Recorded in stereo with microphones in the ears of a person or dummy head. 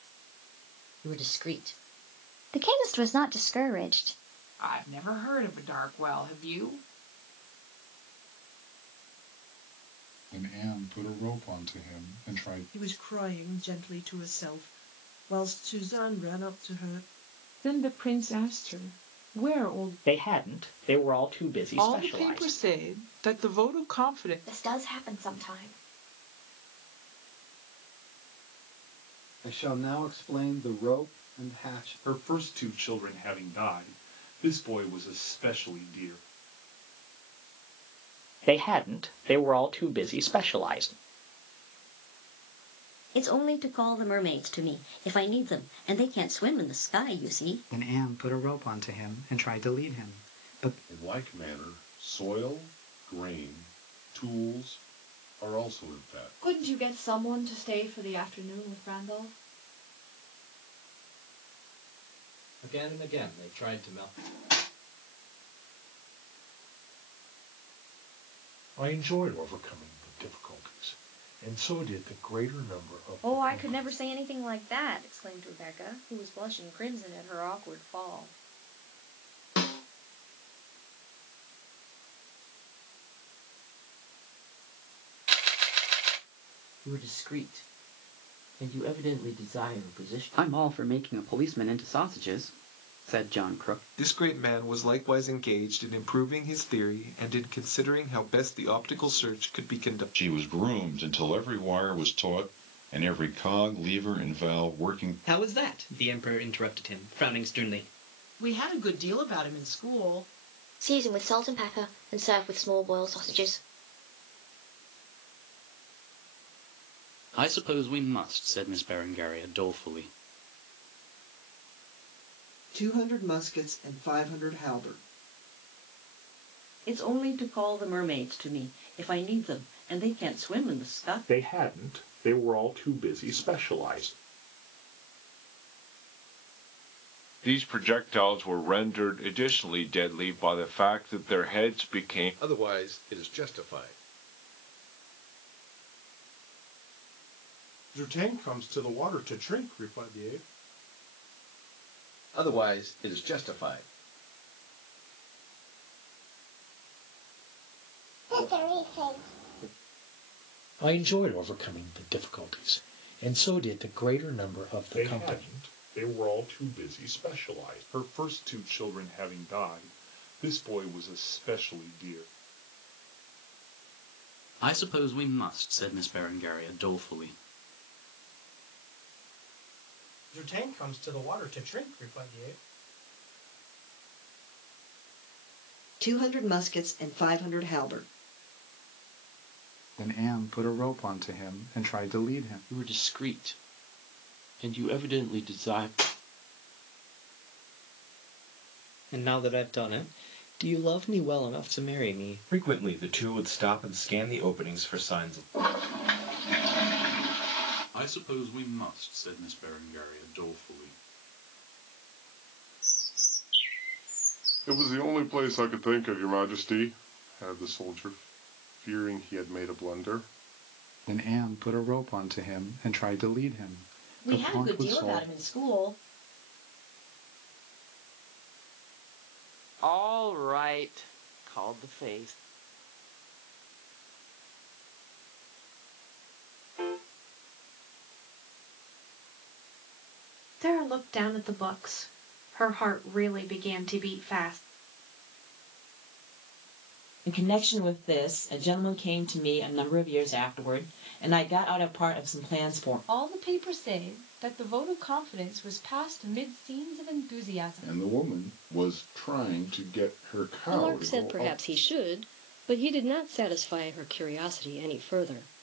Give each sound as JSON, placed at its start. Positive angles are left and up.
{"t": 1.0, "sound": "a man speaking", "side_deg": -25, "distance_m": 1.1}
{"t": 2.5, "sound": "a woman speaking", "side_deg": -5, "distance_m": 0.6}
{"t": 4.6, "sound": "a woman speaking", "side_deg": 70, "distance_m": 1.1}
{"t": 10.3, "sound": "a man speaking", "side_deg": 30, "distance_m": 2.5}
{"t": 12.7, "sound": "a woman speaking", "side_deg": 55, "distance_m": 0.8}
{"t": 17.6, "sound": "a woman speaking", "side_deg": 10, "distance_m": 0.6}
{"t": 20.1, "sound": "a man speaking", "side_deg": 35, "distance_m": 0.9}
{"t": 21.8, "sound": "a woman speaking", "side_deg": -65, "distance_m": 0.6}
{"t": 24.5, "sound": "a woman speaking", "side_deg": 5, "distance_m": 2.0}
{"t": 29.4, "sound": "a man speaking", "side_deg": 30, "distance_m": 1.8}
{"t": 32.0, "sound": "a man speaking", "side_deg": 40, "distance_m": 1.7}
{"t": 38.5, "sound": "a man speaking", "side_deg": 0, "distance_m": 0.6}
{"t": 43.1, "sound": "a woman speaking", "side_deg": 55, "distance_m": 0.6}
{"t": 47.7, "sound": "a man speaking", "side_deg": 55, "distance_m": 0.7}
{"t": 50.9, "sound": "a man speaking", "side_deg": 30, "distance_m": 2.5}
{"t": 56.4, "sound": "a woman speaking", "side_deg": 35, "distance_m": 2.0}
{"t": 62.6, "sound": "a man speaking", "side_deg": 55, "distance_m": 1.9}
{"t": 64.2, "sound": "cutlery clinking", "side_deg": 60, "distance_m": 1.9}
{"t": 68.8, "sound": "a man speaking", "side_deg": -20, "distance_m": 1.9}
{"t": 73.2, "sound": "a woman speaking", "side_deg": -10, "distance_m": 1.0}
{"t": 79.6, "sound": "a snare drum", "side_deg": 60, "distance_m": 0.9}
{"t": 85.3, "sound": "a camera shutter", "side_deg": -30, "distance_m": 1.0}
{"t": 86.8, "sound": "a man speaking", "side_deg": -15, "distance_m": 1.4}
{"t": 90.4, "sound": "a man speaking", "side_deg": -35, "distance_m": 0.7}
{"t": 94.0, "sound": "a man speaking", "side_deg": 80, "distance_m": 0.7}
{"t": 100.2, "sound": "a man speaking", "side_deg": -35, "distance_m": 1.1}
{"t": 105.3, "sound": "a man speaking", "side_deg": 55, "distance_m": 1.0}
{"t": 108.4, "sound": "a woman speaking", "side_deg": 70, "distance_m": 1.3}
{"t": 110.8, "sound": "a woman speaking", "side_deg": -50, "distance_m": 0.7}
{"t": 117.4, "sound": "a man speaking", "side_deg": -40, "distance_m": 0.5}
{"t": 122.7, "sound": "a woman speaking", "side_deg": 60, "distance_m": 1.4}
{"t": 126.9, "sound": "a woman speaking", "side_deg": -10, "distance_m": 1.1}
{"t": 131.3, "sound": "a man speaking", "side_deg": -30, "distance_m": 0.8}
{"t": 137.4, "sound": "a man speaking", "side_deg": 5, "distance_m": 0.6}
{"t": 142.4, "sound": "a man speaking", "side_deg": -45, "distance_m": 0.8}
{"t": 147.9, "sound": "a man speaking", "side_deg": 45, "distance_m": 1.0}
{"t": 152.4, "sound": "a man speaking", "side_deg": 20, "distance_m": 1.1}
{"t": 158.3, "sound": "a child speaking", "side_deg": -20, "distance_m": 0.9}
{"t": 160.8, "sound": "a man speaking", "side_deg": 25, "distance_m": 0.6}
{"t": 164.9, "sound": "a man speaking", "side_deg": 35, "distance_m": 2.5}
{"t": 167.9, "sound": "a man speaking", "side_deg": -15, "distance_m": 1.2}
{"t": 174.6, "sound": "a man speaking", "side_deg": 70, "distance_m": 0.6}
{"t": 180.3, "sound": "a man speaking", "side_deg": 40, "distance_m": 2.5}
{"t": 186.0, "sound": "a woman speaking", "side_deg": 45, "distance_m": 1.0}
{"t": 190.0, "sound": "a man speaking", "side_deg": 15, "distance_m": 0.7}
{"t": 192.7, "sound": "a man speaking", "side_deg": 0, "distance_m": 0.9}
{"t": 196.0, "sound": "cutlery clinking", "side_deg": 45, "distance_m": 1.7}
{"t": 199.1, "sound": "a man speaking", "side_deg": 35, "distance_m": 0.8}
{"t": 202.5, "sound": "a man speaking", "side_deg": -25, "distance_m": 1.4}
{"t": 205.5, "sound": "a toilet flushing", "side_deg": 10, "distance_m": 1.4}
{"t": 207.9, "sound": "a man speaking", "side_deg": 65, "distance_m": 1.6}
{"t": 212.8, "sound": "a bird", "side_deg": 30, "distance_m": 2.0}
{"t": 214.7, "sound": "a man speaking", "side_deg": -5, "distance_m": 0.9}
{"t": 221.1, "sound": "a man speaking", "side_deg": -30, "distance_m": 0.5}
{"t": 224.2, "sound": "a woman speaking", "side_deg": 55, "distance_m": 1.6}
{"t": 229.8, "sound": "a woman speaking", "side_deg": -60, "distance_m": 0.6}
{"t": 236.8, "sound": "a piano", "side_deg": 0, "distance_m": 1.9}
{"t": 240.6, "sound": "a woman speaking", "side_deg": 0, "distance_m": 1.8}
{"t": 247.3, "sound": "a woman speaking", "side_deg": 35, "distance_m": 1.1}
{"t": 253.1, "sound": "a woman speaking", "side_deg": -25, "distance_m": 1.3}
{"t": 257.8, "sound": "a man speaking", "side_deg": 20, "distance_m": 1.2}
{"t": 260.7, "sound": "a woman speaking", "side_deg": -30, "distance_m": 0.6}